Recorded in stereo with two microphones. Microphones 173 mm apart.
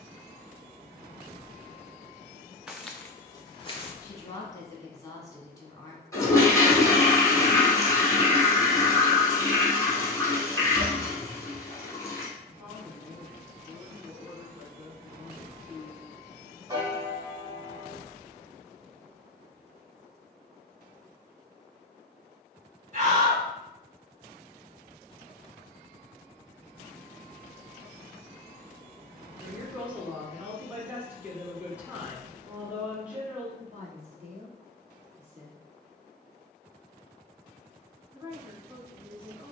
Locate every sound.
2.7 s footsteps: 5° right (ahead or behind), 0.6 m; by 3.9 s 35° left (ahead or behind), 1.1 m
4.0 s a woman speaking: 20° left (ahead or behind), 1.1 m
6.1 s a toilet flushing: 20° left (ahead or behind), 1.2 m
12.5 s a woman speaking: 20° right (ahead or behind), 1.6 m
16.7 s a piano: 25° right (ahead or behind), 1.4 m
22.9 s a scream: 50° right (ahead or behind), 1.7 m
29.4 s a woman speaking: 10° right (ahead or behind), 1.3 m
33.6 s a woman speaking: 50° right (ahead or behind), 1.5 m
38.1 s a woman speaking: 5° right (ahead or behind), 2.0 m